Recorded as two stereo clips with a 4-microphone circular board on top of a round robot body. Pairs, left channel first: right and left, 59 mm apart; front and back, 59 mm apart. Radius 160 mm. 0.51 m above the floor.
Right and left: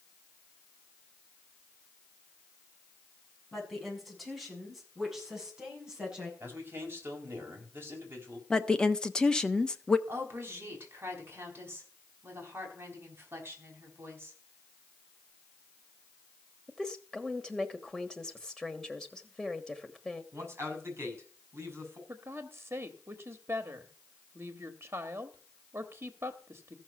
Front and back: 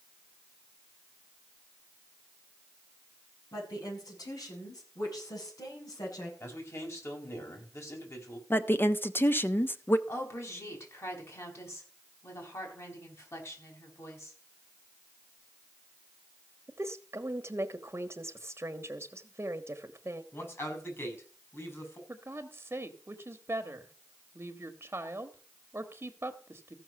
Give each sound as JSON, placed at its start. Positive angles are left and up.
{"t": 3.5, "sound": "a woman speaking", "azimuth_deg": -5, "distance_m": 7.0}
{"t": 6.4, "sound": "a man speaking", "azimuth_deg": 40, "distance_m": 5.0}
{"t": 8.5, "sound": "a woman speaking", "azimuth_deg": -20, "distance_m": 1.4}
{"t": 10.1, "sound": "a woman speaking", "azimuth_deg": 40, "distance_m": 4.5}
{"t": 16.7, "sound": "a woman speaking", "azimuth_deg": -175, "distance_m": 1.5}
{"t": 20.3, "sound": "a man speaking", "azimuth_deg": 45, "distance_m": 6.0}
{"t": 22.1, "sound": "a woman speaking", "azimuth_deg": 135, "distance_m": 1.5}